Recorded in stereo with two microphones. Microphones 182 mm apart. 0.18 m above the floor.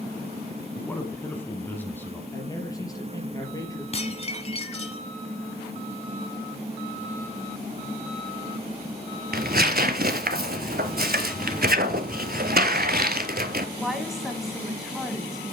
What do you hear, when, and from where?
0.8 s a man speaking: 10° left (ahead or behind), 1.1 m
2.3 s a man speaking: 20° left (ahead or behind), 3.5 m
3.9 s dishes clattering: 35° left (ahead or behind), 1.1 m
9.3 s tearing paper: 60° right (ahead or behind), 0.8 m
13.8 s a woman speaking: centre (ahead or behind), 1.0 m